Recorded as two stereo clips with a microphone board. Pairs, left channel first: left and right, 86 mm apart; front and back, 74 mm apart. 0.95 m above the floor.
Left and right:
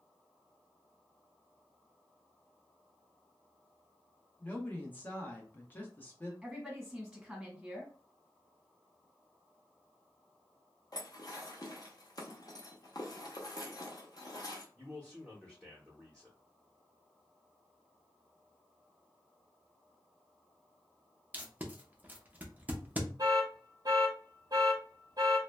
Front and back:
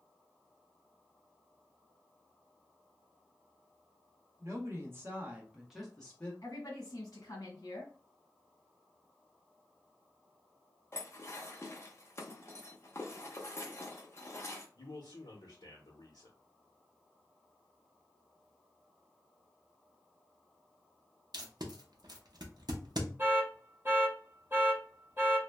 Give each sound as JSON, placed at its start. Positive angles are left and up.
{"t": 4.4, "sound": "a woman speaking", "azimuth_deg": 155, "distance_m": 1.0}
{"t": 6.4, "sound": "a woman speaking", "azimuth_deg": -5, "distance_m": 1.2}
{"t": 10.9, "sound": "dishes clattering", "azimuth_deg": 50, "distance_m": 0.7}
{"t": 14.8, "sound": "a man speaking", "azimuth_deg": 5, "distance_m": 0.7}
{"t": 21.3, "sound": "tape being pulled", "azimuth_deg": -160, "distance_m": 0.5}
{"t": 23.2, "sound": "an alarm", "azimuth_deg": -120, "distance_m": 0.6}